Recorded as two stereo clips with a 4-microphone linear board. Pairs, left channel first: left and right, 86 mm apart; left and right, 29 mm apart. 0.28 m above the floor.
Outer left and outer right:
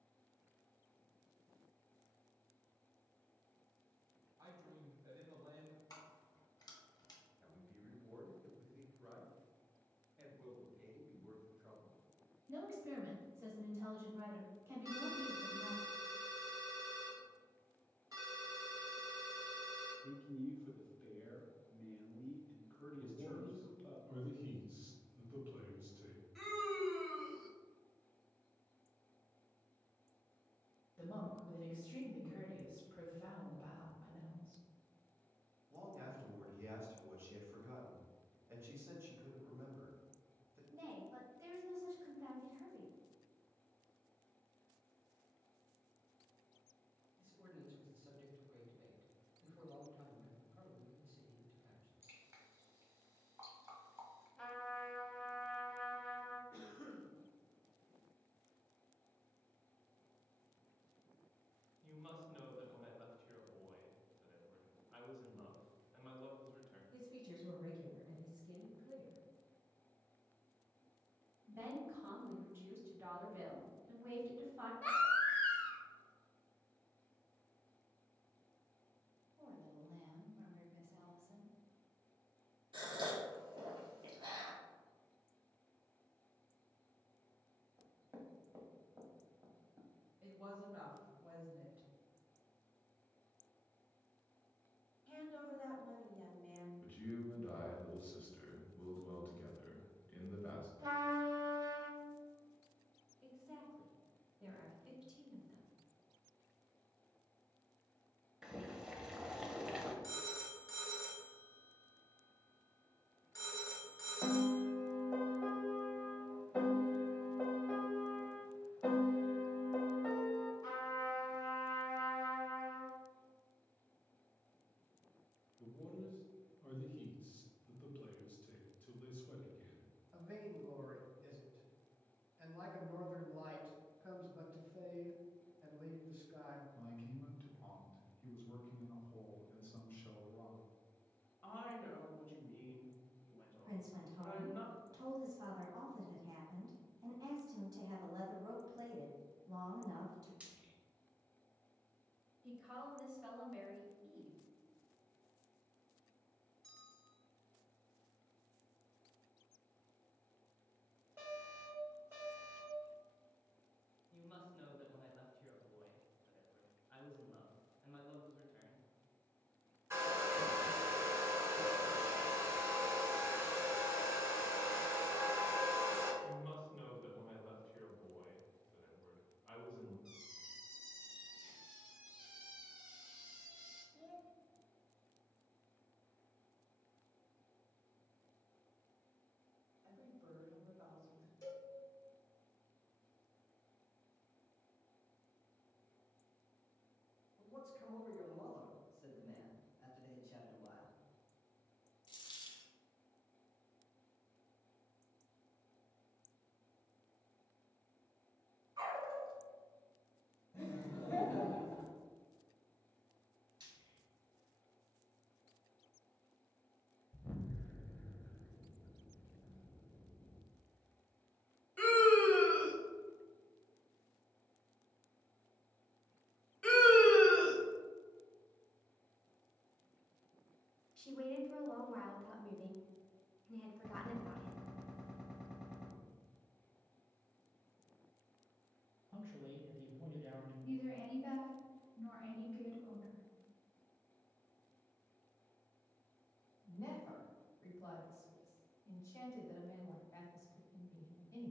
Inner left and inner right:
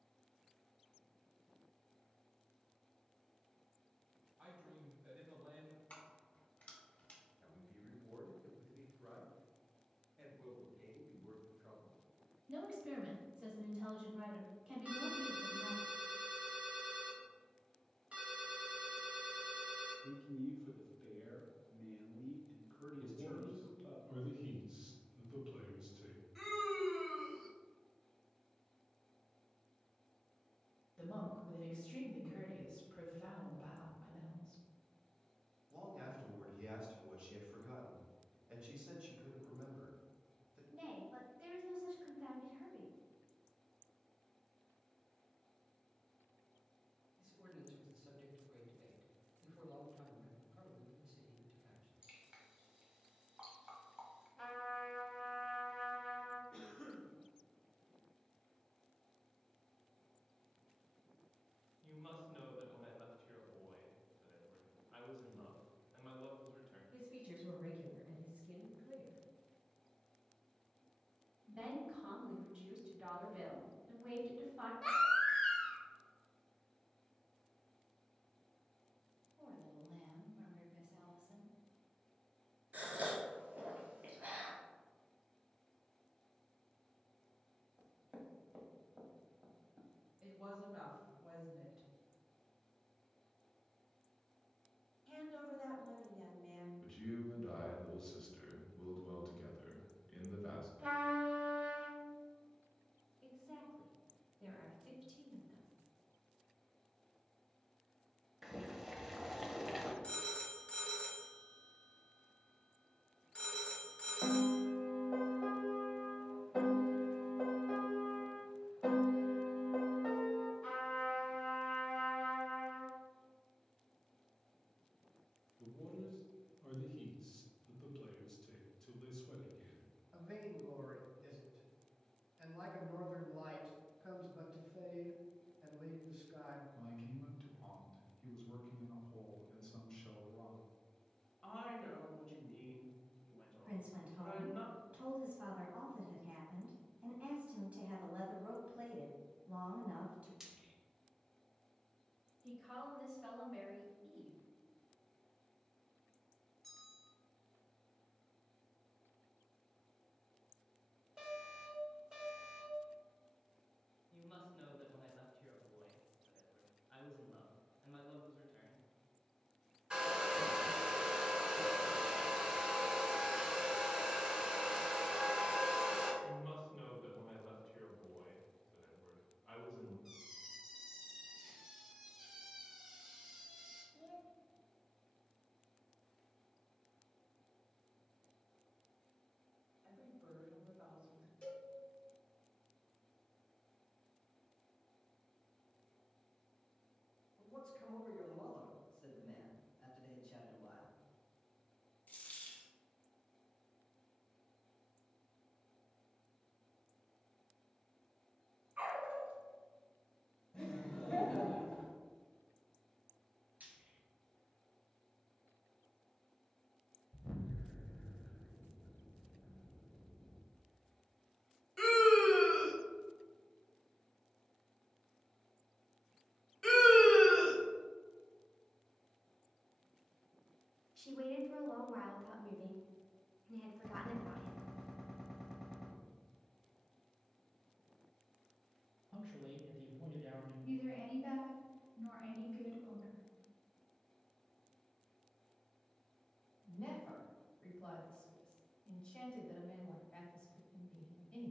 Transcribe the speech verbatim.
I dream that in the land that we be rewarded if we think right, and will the day be worth the trouble? No experiment, says an intelligent writer, can be more beautiful than that. Taking ye for the fair, manly, and courteous terms are the heeds that the players take. The monk, with an extremely courteous, profound bow, announced. Long afterward he asked her what she had forgotten, and she said she couldn't remember. But nay, but there is no such confounded hurry. This ordinance was the subject of great debate, and for a long time the Parliament of the city to catch. You must know that when I left here a boy, said Edward, I was in love, and my love was returned. His features were regular and his skin clear. Ben calmly produced a dollar bill and waved it to five. Poor little lamb, murmured Miss Allison. It was enough, wasn't it? Hand over that money, young man. But you and I, little sister, will dwell together in the basket. Exactly. There are fifteen of them. The warners are the heats that the players take till they sweat again. A vain glory, is it? And like a northern light, comes but to fade and leave the sky. When I came up to Pond, he was working in a hole in some shelved rock. I know what you mean, he went on. Prince went home, not... told his father all that had happened, and asked him to have a leather rope plaited, long enough to... He called Miss Fellenberry Eve. You must know that when I left here a boy, said Edward, I was in love, and my love was returned. You must know that when I left here a boy, said Edward, I was in love. Every bird on the balcony. What's come over your mother? Said the man, after they had chatted a while. She waited for a long while without moving, and had forgotten about him. Punctually at the appointed hour, neither any bad nor any good owner. Never, replied the Swiss, enchanted that a man like Athos could indeed any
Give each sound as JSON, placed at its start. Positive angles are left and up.
{"t": 4.4, "sound": "a man speaking", "side_deg": -45, "distance_m": 1.5}
{"t": 5.9, "sound": "keys jangling", "side_deg": 50, "distance_m": 1.2}
{"t": 7.4, "sound": "a man speaking", "side_deg": -10, "distance_m": 1.1}
{"t": 12.5, "sound": "a woman speaking", "side_deg": -30, "distance_m": 1.5}
{"t": 14.8, "sound": "a ringtone", "side_deg": -45, "distance_m": 1.7}
{"t": 20.0, "sound": "a man speaking", "side_deg": 15, "distance_m": 1.2}
{"t": 23.0, "sound": "a man speaking", "side_deg": -25, "distance_m": 1.2}
{"t": 26.4, "sound": "a scream", "side_deg": 0, "distance_m": 1.3}
{"t": 31.0, "sound": "a woman speaking", "side_deg": 25, "distance_m": 1.2}
{"t": 35.7, "sound": "a man speaking", "side_deg": -30, "distance_m": 1.3}
{"t": 40.7, "sound": "a woman speaking", "side_deg": -35, "distance_m": 1.5}
{"t": 47.2, "sound": "a man speaking", "side_deg": -20, "distance_m": 1.5}
{"t": 52.0, "sound": "dripping", "side_deg": -30, "distance_m": 1.3}
{"t": 54.4, "sound": "a trumpet", "side_deg": 10, "distance_m": 0.6}
{"t": 56.5, "sound": "a cough", "side_deg": 30, "distance_m": 1.8}
{"t": 61.8, "sound": "a woman speaking", "side_deg": -5, "distance_m": 1.1}
{"t": 66.9, "sound": "a woman speaking", "side_deg": -65, "distance_m": 2.0}
{"t": 71.5, "sound": "a woman speaking", "side_deg": -30, "distance_m": 1.5}
{"t": 74.8, "sound": "a baby crying", "side_deg": 20, "distance_m": 1.0}
{"t": 79.4, "sound": "a woman speaking", "side_deg": -30, "distance_m": 1.1}
{"t": 82.7, "sound": "a gasp", "side_deg": -80, "distance_m": 1.6}
{"t": 87.8, "sound": "knocking", "side_deg": -35, "distance_m": 0.9}
{"t": 90.2, "sound": "a woman speaking", "side_deg": -20, "distance_m": 1.2}
{"t": 95.1, "sound": "a woman speaking", "side_deg": 15, "distance_m": 1.2}
{"t": 96.8, "sound": "a man speaking", "side_deg": 20, "distance_m": 1.0}
{"t": 100.8, "sound": "a trumpet", "side_deg": -50, "distance_m": 0.6}
{"t": 103.2, "sound": "a woman speaking", "side_deg": -5, "distance_m": 1.2}
{"t": 108.4, "sound": "boiling", "side_deg": -10, "distance_m": 0.6}
{"t": 110.0, "sound": "a phone ringing", "side_deg": 45, "distance_m": 0.8}
{"t": 114.2, "sound": "a piano", "side_deg": 15, "distance_m": 0.6}
{"t": 120.6, "sound": "a trumpet", "side_deg": 40, "distance_m": 1.8}
{"t": 125.6, "sound": "a man speaking", "side_deg": 20, "distance_m": 0.9}
{"t": 130.1, "sound": "a man speaking", "side_deg": -20, "distance_m": 1.8}
{"t": 136.7, "sound": "a man speaking", "side_deg": 25, "distance_m": 1.3}
{"t": 141.4, "sound": "a woman speaking", "side_deg": 25, "distance_m": 1.1}
{"t": 143.7, "sound": "a woman speaking", "side_deg": -50, "distance_m": 1.6}
{"t": 150.4, "sound": "frying", "side_deg": -15, "distance_m": 0.8}
{"t": 152.4, "sound": "a woman speaking", "side_deg": -10, "distance_m": 1.0}
{"t": 156.6, "sound": "a bell", "side_deg": 10, "distance_m": 0.8}
{"t": 161.2, "sound": "an alarm", "side_deg": -30, "distance_m": 1.8}
{"t": 164.1, "sound": "a woman speaking", "side_deg": 20, "distance_m": 1.3}
{"t": 169.9, "sound": "a hair dryer", "side_deg": -35, "distance_m": 0.9}
{"t": 176.2, "sound": "a woman speaking", "side_deg": 15, "distance_m": 1.8}
{"t": 180.1, "sound": "a squeak", "side_deg": -10, "distance_m": 1.2}
{"t": 183.9, "sound": "a child speaking", "side_deg": -5, "distance_m": 0.6}
{"t": 189.8, "sound": "a woman speaking", "side_deg": -40, "distance_m": 1.2}
{"t": 191.4, "sound": "a cowbell", "side_deg": 40, "distance_m": 1.7}
{"t": 197.4, "sound": "a man speaking", "side_deg": 35, "distance_m": 1.6}
{"t": 202.1, "sound": "a dropped coin", "side_deg": 70, "distance_m": 0.7}
{"t": 208.8, "sound": "a dog barking", "side_deg": -60, "distance_m": 0.9}
{"t": 210.5, "sound": "laughter", "side_deg": 30, "distance_m": 1.5}
{"t": 213.6, "sound": "frying", "side_deg": -60, "distance_m": 1.6}
{"t": 217.1, "sound": "an explosion", "side_deg": 25, "distance_m": 0.5}
{"t": 221.8, "sound": "a scream", "side_deg": 20, "distance_m": 1.0}
{"t": 226.6, "sound": "a scream", "side_deg": 15, "distance_m": 1.1}
{"t": 231.0, "sound": "a woman speaking", "side_deg": 10, "distance_m": 1.0}
{"t": 233.8, "sound": "a gunshot", "side_deg": -5, "distance_m": 1.0}
{"t": 239.1, "sound": "a man speaking", "side_deg": -25, "distance_m": 1.6}
{"t": 240.6, "sound": "a woman speaking", "side_deg": 20, "distance_m": 1.3}
{"t": 246.6, "sound": "a woman speaking", "side_deg": 35, "distance_m": 1.4}